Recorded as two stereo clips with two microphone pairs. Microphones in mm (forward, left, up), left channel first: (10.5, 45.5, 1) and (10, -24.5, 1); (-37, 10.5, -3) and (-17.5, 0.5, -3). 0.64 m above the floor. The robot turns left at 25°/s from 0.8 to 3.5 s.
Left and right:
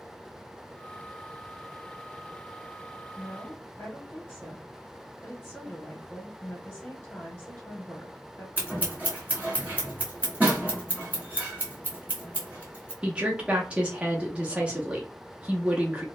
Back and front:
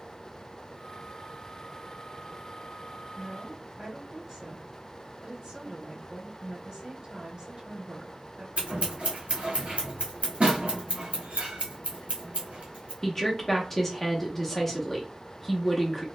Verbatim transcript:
No, I don't think so. But it's so delightful, and at the same time, such hard work. He jerked back his head decisively. He would increase.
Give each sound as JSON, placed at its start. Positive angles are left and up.
{"t": 3.1, "sound": "a woman speaking", "azimuth_deg": 30, "distance_m": 1.2}
{"t": 8.6, "sound": "scissors", "azimuth_deg": -25, "distance_m": 1.7}
{"t": 13.0, "sound": "a woman speaking", "azimuth_deg": -145, "distance_m": 0.9}